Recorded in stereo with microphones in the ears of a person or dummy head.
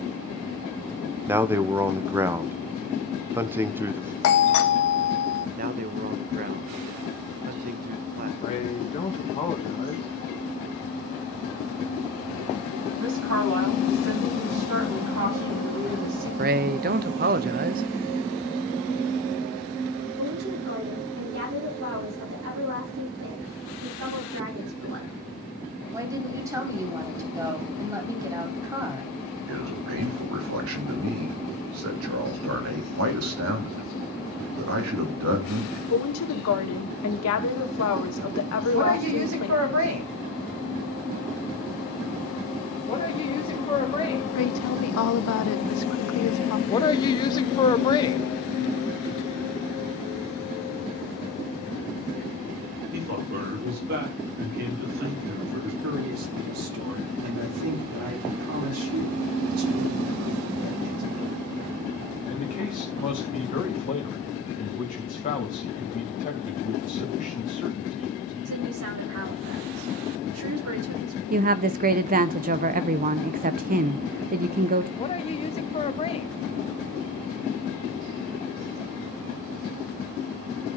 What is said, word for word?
Now they were on the ground, hunting through the Now they were on the ground, hunting through the flat. I don't apologize. Miss Carlisle, sending you startling costume related to secret. Ray, don't apologize. Ancient Odin had gathered the flowers of the everlasting pit to summon dragon's blood. Why didn't you tell me you wanted to go and let me get out of the car? It was a painful reflection to me, said Charles Darnay, quite astounded. That I should have done anything. Go into the garden and gather the flowers of the everlasting plant. What are you using plant. for a ring? What are you using for a ring? Ray, tell me all about it as quickly as possible. What are you using for a ring? He thought Bernard was back and came to thank him for his very sweet story. And I think that I can promise you that you will never forget it. And the case must be very flagrant, in which its fallacy can be detected with sufficient certainty. Continue sound of Halifax. Shrewsbury took his... You have this great advantage over everyone except him, that you can go to... What are you using for a ring?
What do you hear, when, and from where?
1.3 s a man speaking: 10° right (ahead or behind), 0.9 m
4.2 s a doorbell: 75° left (ahead or behind), 1.1 m
5.6 s a man speaking: 50° right (ahead or behind), 0.9 m
8.4 s a man speaking: 25° left (ahead or behind), 1.8 m
13.0 s a woman speaking: 70° right (ahead or behind), 9 m
16.4 s a man speaking: 40° right (ahead or behind), 0.6 m
20.2 s a woman speaking: 60° right (ahead or behind), 9 m
25.9 s a woman speaking: 20° right (ahead or behind), 3 m
29.5 s a man speaking: 75° right (ahead or behind), 3 m
35.9 s a woman speaking: 80° left, 2 m
38.7 s a woman speaking: 80° right, 3.5 m
42.9 s a woman speaking: 20° left (ahead or behind), 1.7 m
44.3 s a woman speaking: 75° left (ahead or behind), 0.8 m
46.7 s a woman speaking: 20° left (ahead or behind), 0.8 m
52.9 s a man speaking: 50° right (ahead or behind), 5 m
55.8 s a man speaking: 80° right, 4.5 m
62.3 s a man speaking: 35° left (ahead or behind), 3 m
68.5 s a woman speaking: 80° right, 3 m
71.3 s a woman speaking: 40° right (ahead or behind), 0.6 m
75.0 s a woman speaking: 25° left (ahead or behind), 0.8 m